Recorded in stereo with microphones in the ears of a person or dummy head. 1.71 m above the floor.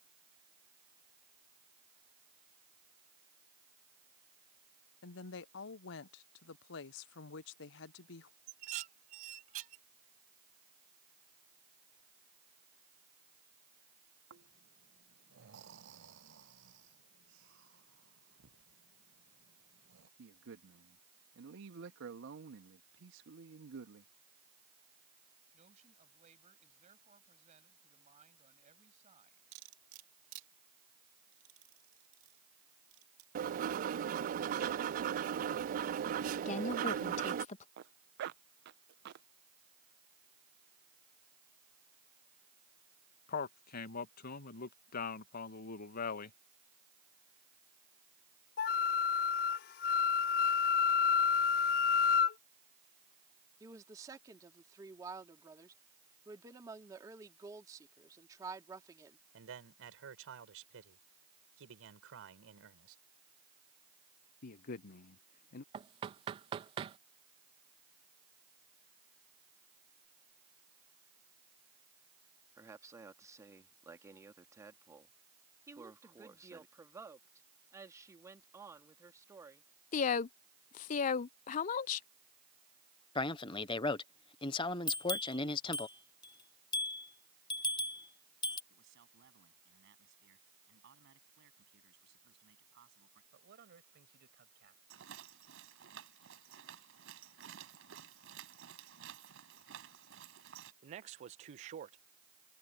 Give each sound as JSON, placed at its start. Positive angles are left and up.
{"t": 5.0, "sound": "a woman speaking", "side_deg": 80}
{"t": 8.5, "sound": "dishes clattering", "side_deg": -45}
{"t": 14.3, "sound": "snoring", "side_deg": -75}
{"t": 20.2, "sound": "a man speaking", "side_deg": -80}
{"t": 25.5, "sound": "a man speaking", "side_deg": -45}
{"t": 29.5, "sound": "cutlery clinking", "side_deg": -60}
{"t": 33.4, "sound": "writing", "side_deg": -40}
{"t": 36.5, "sound": "a woman speaking", "side_deg": 40}
{"t": 37.8, "sound": "a zipper", "side_deg": -60}
{"t": 43.3, "sound": "a man speaking", "side_deg": 60}
{"t": 48.6, "sound": "a flute", "side_deg": 60}
{"t": 53.6, "sound": "a woman speaking", "side_deg": -25}
{"t": 59.3, "sound": "a man speaking", "side_deg": -90}
{"t": 64.4, "sound": "a man speaking", "side_deg": 50}
{"t": 65.7, "sound": "knocking", "side_deg": -35}
{"t": 72.6, "sound": "a man speaking", "side_deg": -15}
{"t": 75.7, "sound": "a woman speaking", "side_deg": -15}
{"t": 79.9, "sound": "a woman speaking", "side_deg": 50}
{"t": 83.2, "sound": "a man speaking", "side_deg": 30}
{"t": 84.9, "sound": "a bell", "side_deg": 25}
{"t": 88.7, "sound": "a man speaking", "side_deg": -65}
{"t": 93.3, "sound": "a man speaking", "side_deg": -60}
{"t": 94.9, "sound": "a rattle", "side_deg": -85}
{"t": 100.8, "sound": "a man speaking", "side_deg": -35}